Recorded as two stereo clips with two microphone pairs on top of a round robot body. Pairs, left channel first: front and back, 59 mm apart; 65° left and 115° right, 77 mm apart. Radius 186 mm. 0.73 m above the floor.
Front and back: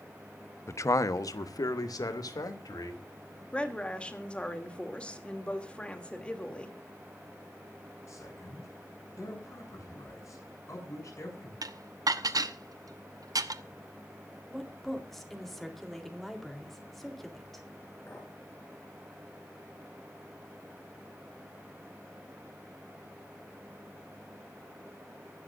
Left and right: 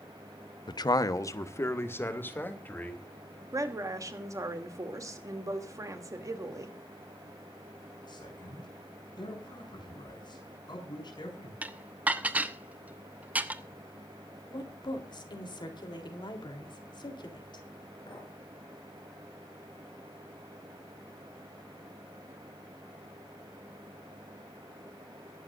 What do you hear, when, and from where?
0.7 s a man speaking: 40° left, 1.0 m; by 3.0 s 5° right, 3.5 m
3.5 s a woman speaking: 70° right, 3 m
8.1 s a man speaking: 35° left, 8.5 m
11.6 s dishes clattering: 175° left, 1.2 m
14.5 s a woman speaking: 90° left, 3.5 m
18.1 s a clink: 50° left, 9 m